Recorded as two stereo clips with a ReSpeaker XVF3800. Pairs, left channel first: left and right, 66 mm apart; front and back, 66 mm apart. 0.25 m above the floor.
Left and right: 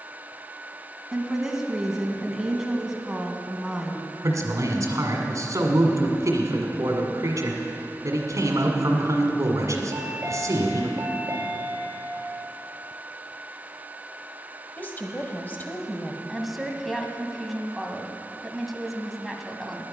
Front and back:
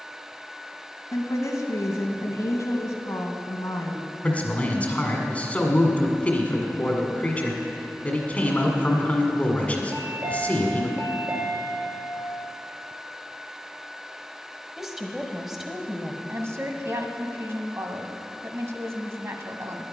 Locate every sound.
1.1 s a woman speaking: 10° right, 1.9 m
4.2 s a man speaking: 65° right, 1.8 m
9.9 s a chime: 140° right, 2.5 m
14.8 s a woman speaking: 100° left, 1.1 m
16.3 s a woman speaking: straight behind, 1.4 m